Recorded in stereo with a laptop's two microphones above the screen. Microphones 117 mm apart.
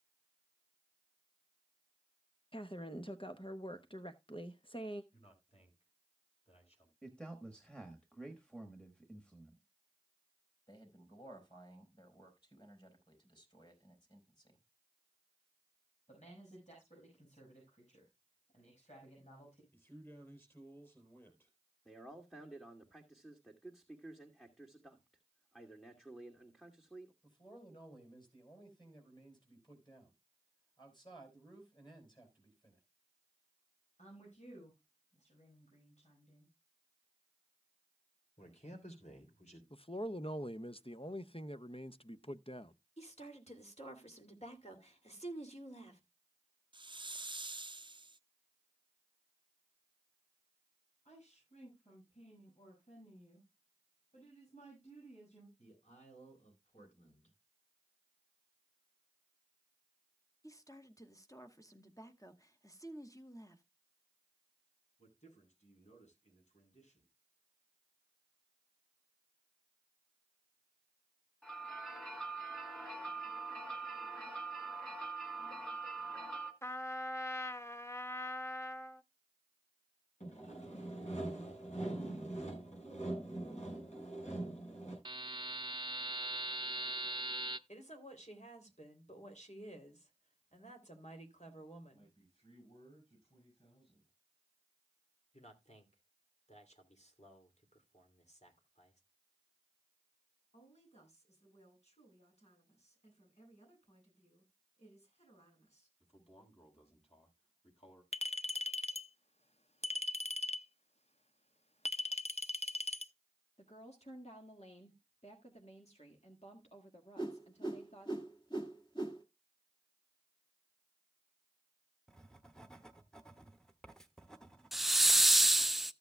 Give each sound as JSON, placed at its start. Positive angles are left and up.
{"t": 2.5, "sound": "a woman speaking", "side_deg": 45, "distance_m": 0.9}
{"t": 5.1, "sound": "a man speaking", "side_deg": 60, "distance_m": 5.5}
{"t": 7.0, "sound": "a man speaking", "side_deg": 10, "distance_m": 1.2}
{"t": 10.7, "sound": "a man speaking", "side_deg": 40, "distance_m": 5.0}
{"t": 16.1, "sound": "a man speaking", "side_deg": 80, "distance_m": 6.0}
{"t": 19.7, "sound": "a man speaking", "side_deg": 20, "distance_m": 4.0}
{"t": 21.9, "sound": "a man speaking", "side_deg": 5, "distance_m": 2.0}
{"t": 27.2, "sound": "a man speaking", "side_deg": 40, "distance_m": 5.0}
{"t": 34.0, "sound": "a woman speaking", "side_deg": 80, "distance_m": 6.0}
{"t": 38.4, "sound": "a man speaking", "side_deg": 75, "distance_m": 3.0}
{"t": 39.7, "sound": "a man speaking", "side_deg": 50, "distance_m": 0.5}
{"t": 43.0, "sound": "a woman speaking", "side_deg": 70, "distance_m": 2.5}
{"t": 46.7, "sound": "a hiss", "side_deg": -45, "distance_m": 0.6}
{"t": 51.0, "sound": "a woman speaking", "side_deg": 80, "distance_m": 7.0}
{"t": 55.6, "sound": "a man speaking", "side_deg": 85, "distance_m": 9.5}
{"t": 60.4, "sound": "a woman speaking", "side_deg": 30, "distance_m": 1.0}
{"t": 65.0, "sound": "a man speaking", "side_deg": 80, "distance_m": 8.5}
{"t": 71.4, "sound": "a bell", "side_deg": 10, "distance_m": 1.8}
{"t": 76.6, "sound": "a trumpet", "side_deg": 25, "distance_m": 0.6}
{"t": 80.2, "sound": "sawing", "side_deg": 85, "distance_m": 6.5}
{"t": 85.0, "sound": "a buzzer", "side_deg": -40, "distance_m": 0.5}
{"t": 87.7, "sound": "a woman speaking", "side_deg": 85, "distance_m": 3.0}
{"t": 91.9, "sound": "a man speaking", "side_deg": 50, "distance_m": 7.5}
{"t": 95.3, "sound": "a man speaking", "side_deg": 70, "distance_m": 2.5}
{"t": 100.5, "sound": "a woman speaking", "side_deg": 70, "distance_m": 9.5}
{"t": 106.0, "sound": "a man speaking", "side_deg": 65, "distance_m": 6.5}
{"t": 108.1, "sound": "a clink", "side_deg": 65, "distance_m": 0.6}
{"t": 113.6, "sound": "a woman speaking", "side_deg": 65, "distance_m": 1.8}
{"t": 117.2, "sound": "a whoosh", "side_deg": 40, "distance_m": 1.5}
{"t": 122.1, "sound": "writing", "side_deg": 5, "distance_m": 0.8}
{"t": 124.7, "sound": "a hiss", "side_deg": 0, "distance_m": 0.5}